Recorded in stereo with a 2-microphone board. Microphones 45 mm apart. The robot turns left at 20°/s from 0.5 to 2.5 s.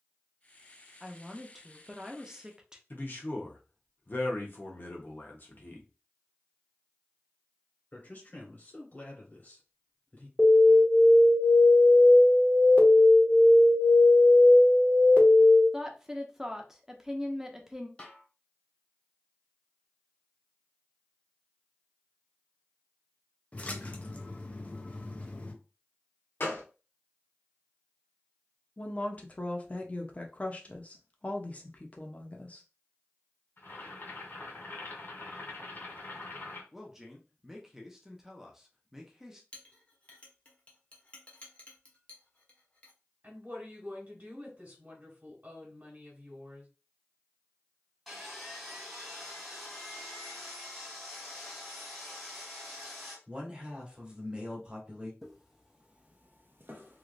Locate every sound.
1.0 s a woman speaking: centre (ahead or behind), 0.7 m; by 2.8 s 15° right (ahead or behind), 0.7 m
2.9 s a man speaking: 50° left (ahead or behind), 1.0 m
7.9 s a man speaking: 40° left (ahead or behind), 2 m
10.4 s an alarm: 35° left (ahead or behind), 1.5 m
15.7 s a woman speaking: 10° right (ahead or behind), 0.7 m
18.0 s a snare drum: 25° left (ahead or behind), 1.1 m
23.5 s a splash: 30° left (ahead or behind), 0.7 m
26.4 s a gunshot: 55° left (ahead or behind), 1.1 m
28.8 s a woman speaking: 30° left (ahead or behind), 0.7 m
33.6 s boiling: 50° left (ahead or behind), 2 m
36.7 s a man speaking: 10° right (ahead or behind), 0.8 m
39.5 s a clink: 30° left (ahead or behind), 1.1 m
43.2 s a woman speaking: 40° right (ahead or behind), 1.7 m
48.1 s sawing: centre (ahead or behind), 1.7 m
53.3 s a man speaking: 25° right (ahead or behind), 1.3 m
55.2 s footsteps: 5° right (ahead or behind), 1.2 m; by 57.0 s 45° right (ahead or behind), 0.9 m